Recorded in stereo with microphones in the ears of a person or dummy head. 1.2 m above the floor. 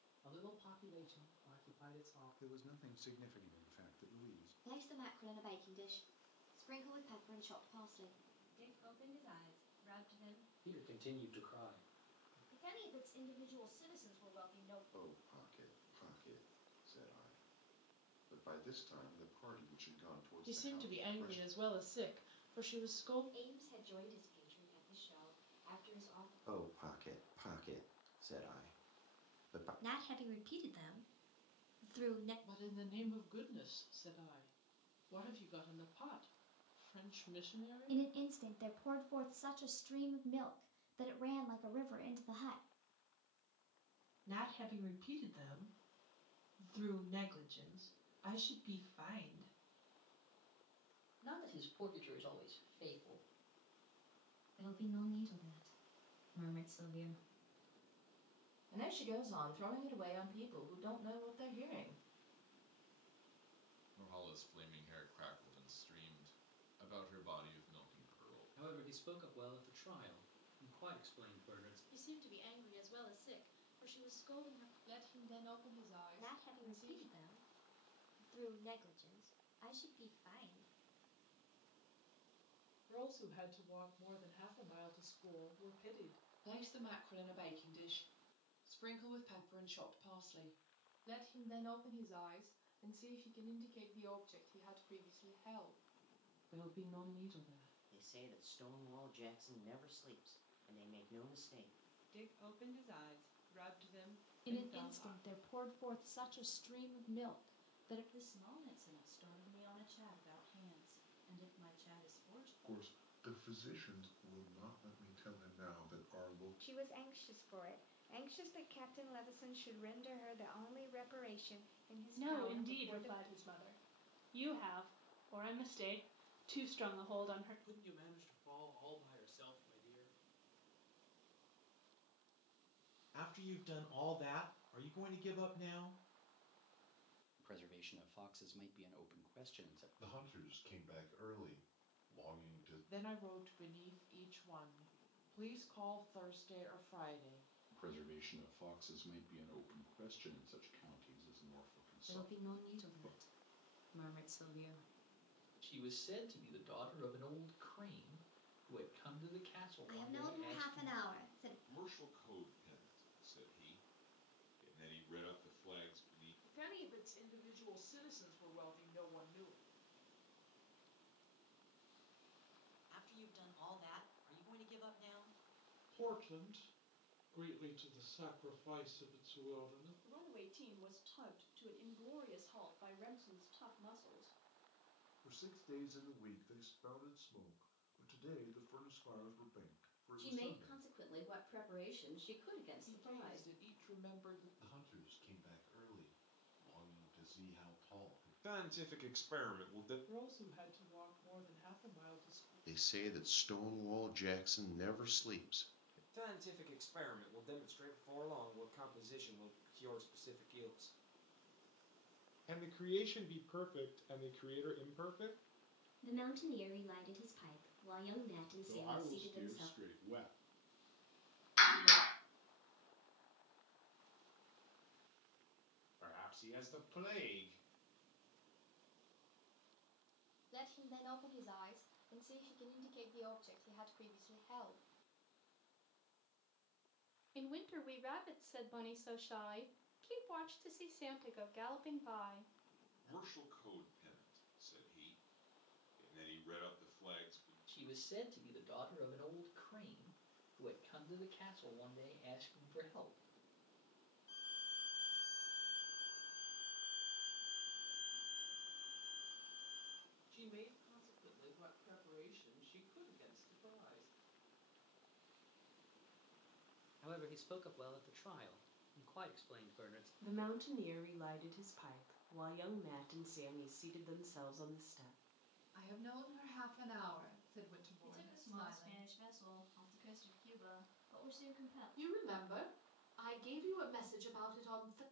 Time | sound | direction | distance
0.2 | a man speaking | 15° left (ahead or behind) | 1.3 m
2.4 | a man speaking | 70° left (ahead or behind) | 0.5 m
4.7 | a woman speaking | 15° left (ahead or behind) | 1.2 m
8.6 | a woman speaking | 15° right (ahead or behind) | 1.4 m
10.7 | a man speaking | 30° left (ahead or behind) | 1.1 m
12.5 | a woman speaking | 20° left (ahead or behind) | 2.0 m
14.9 | a man speaking | 35° left (ahead or behind) | 1.3 m
20.5 | a woman speaking | 25° right (ahead or behind) | 0.6 m
23.3 | a woman speaking | 15° right (ahead or behind) | 1.6 m
26.5 | a man speaking | 15° right (ahead or behind) | 0.7 m
29.8 | a woman speaking | 60° right (ahead or behind) | 0.6 m
32.4 | a woman speaking | 30° left (ahead or behind) | 0.8 m
37.9 | a woman speaking | 70° right (ahead or behind) | 0.6 m
44.3 | a woman speaking | 15° right (ahead or behind) | 1.9 m
51.2 | a man speaking | 25° left (ahead or behind) | 1.7 m
54.6 | a woman speaking | 5° right (ahead or behind) | 1.7 m
58.7 | a woman speaking | 45° right (ahead or behind) | 1.9 m
64.0 | a man speaking | 60° right (ahead or behind) | 1.1 m
68.6 | a man speaking | 40° right (ahead or behind) | 0.7 m
71.9 | a woman speaking | 70° left (ahead or behind) | 1.2 m
74.9 | a woman speaking | 25° right (ahead or behind) | 0.7 m
76.2 | a woman speaking | 15° left (ahead or behind) | 0.7 m
82.9 | a woman speaking | 40° left (ahead or behind) | 1.0 m
86.5 | a woman speaking | 30° left (ahead or behind) | 1.4 m
91.1 | a woman speaking | 5° left (ahead or behind) | 1.0 m
96.5 | a woman speaking | 10° right (ahead or behind) | 0.6 m
97.9 | a man speaking | 10° right (ahead or behind) | 1.0 m
102.1 | a woman speaking | 10° left (ahead or behind) | 0.8 m
104.5 | a woman speaking | 20° left (ahead or behind) | 0.6 m
108.1 | a woman speaking | 35° right (ahead or behind) | 1.2 m
112.6 | a man speaking | 5° right (ahead or behind) | 1.0 m
116.6 | a woman speaking | 15° left (ahead or behind) | 0.7 m
122.2 | a woman speaking | 25° right (ahead or behind) | 0.5 m
127.6 | a man speaking | 55° left (ahead or behind) | 1.3 m
133.1 | a man speaking | 50° left (ahead or behind) | 0.7 m
137.4 | a man speaking | 5° left (ahead or behind) | 0.6 m
140.0 | a man speaking | 15° left (ahead or behind) | 1.8 m
142.9 | a woman speaking | 5° left (ahead or behind) | 0.8 m
147.7 | a man speaking | 5° left (ahead or behind) | 1.0 m
152.1 | a woman speaking | 70° left (ahead or behind) | 0.7 m
155.6 | a man speaking | 5° left (ahead or behind) | 1.6 m
159.9 | a woman speaking | 50° left (ahead or behind) | 0.8 m
161.7 | a man speaking | 45° left (ahead or behind) | 2 m
166.4 | a woman speaking | 50° left (ahead or behind) | 0.9 m
172.9 | a man speaking | 85° left | 0.9 m
175.9 | a man speaking | 30° right (ahead or behind) | 1.1 m
180.0 | a woman speaking | 40° right (ahead or behind) | 1.0 m
185.2 | a man speaking | 60° left (ahead or behind) | 1.0 m
190.2 | a woman speaking | 30° left (ahead or behind) | 1.3 m
192.9 | a woman speaking | 65° left (ahead or behind) | 0.8 m
194.6 | a man speaking | 10° left (ahead or behind) | 1.8 m
198.4 | a man speaking | 10° right (ahead or behind) | 0.6 m
200.1 | a woman speaking | 15° left (ahead or behind) | 1.2 m
202.7 | a man speaking | 50° left (ahead or behind) | 0.5 m
206.1 | a man speaking | 20° right (ahead or behind) | 0.6 m
212.5 | a man speaking | 30° left (ahead or behind) | 0.6 m
216.0 | a woman speaking | 45° left (ahead or behind) | 2 m
218.7 | a man speaking | 50° right (ahead or behind) | 0.6 m
221.6 | a clap | 80° left | 0.9 m
226.0 | a man speaking | 30° left (ahead or behind) | 1.4 m
230.5 | a woman speaking | 20° left (ahead or behind) | 0.7 m
237.3 | a woman speaking | centre (ahead or behind) | 0.6 m
243.0 | a man speaking | 50° left (ahead or behind) | 1.2 m
247.7 | a man speaking | 50° left (ahead or behind) | 1.5 m
254.3 | a violin | 20° left (ahead or behind) | 0.7 m
260.3 | a woman speaking | 40° right (ahead or behind) | 1.3 m
267.0 | a man speaking | centre (ahead or behind) | 0.6 m
270.2 | a woman speaking | 20° right (ahead or behind) | 0.7 m
275.7 | a woman speaking | 40° right (ahead or behind) | 1.2 m
278.0 | a woman speaking | 45° right (ahead or behind) | 2.0 m
282.0 | a woman speaking | 75° right (ahead or behind) | 0.9 m